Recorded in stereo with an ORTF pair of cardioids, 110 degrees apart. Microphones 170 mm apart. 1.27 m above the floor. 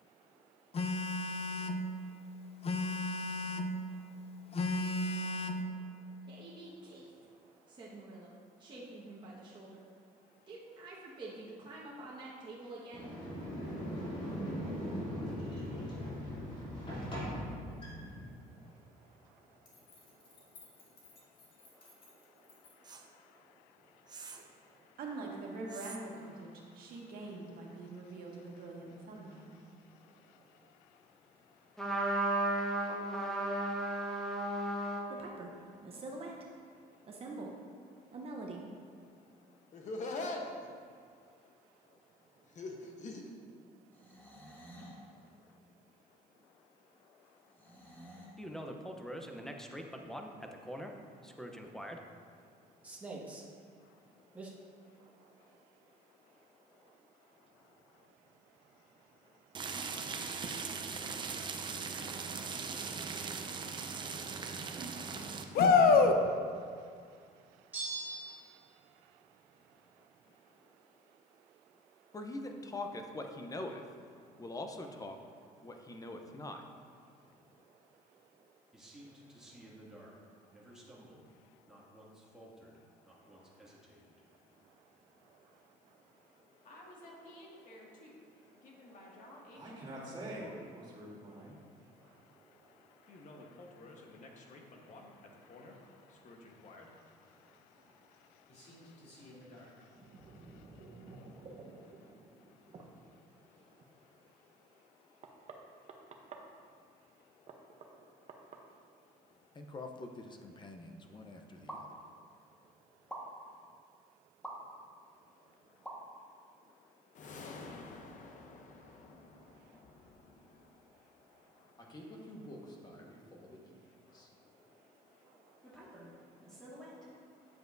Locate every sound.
0.7 s a phone buzzing: 40° left, 0.5 m
6.3 s a woman speaking: 30° right, 1.5 m
12.9 s a sliding door: 30° left, 3 m
19.6 s keys jangling: 65° left, 1.9 m
22.8 s a whoosh: 25° right, 0.7 m
25.0 s a woman speaking: 65° right, 1.7 m
31.8 s a trumpet: 5° left, 1.2 m
35.1 s a woman speaking: 35° right, 0.9 m
39.7 s laughter: 45° left, 0.9 m
43.9 s snoring: 10° left, 1.4 m
48.4 s a man speaking: 5° left, 0.7 m
52.8 s a man speaking: 10° right, 1.6 m
59.5 s boiling: 30° right, 0.6 m
65.5 s a shout: 70° left, 0.8 m
67.7 s a bell: 10° right, 3 m
72.1 s a man speaking: 20° left, 0.7 m
78.7 s a man speaking: 5° right, 2 m
86.7 s a woman speaking: 55° left, 1.9 m
89.5 s a man speaking: 30° right, 3 m
93.1 s a man speaking: 50° left, 1.2 m
98.5 s a man speaking: 45° left, 3 m
100.0 s a splash: 35° right, 1.0 m
105.2 s knocking: 40° right, 0.8 m
109.5 s a man speaking: 30° left, 0.7 m
111.7 s a pop: 5° left, 1.3 m
117.2 s a whoosh: 50° left, 0.7 m
121.8 s a man speaking: 25° left, 1.3 m
125.6 s a woman speaking: 5° left, 1.8 m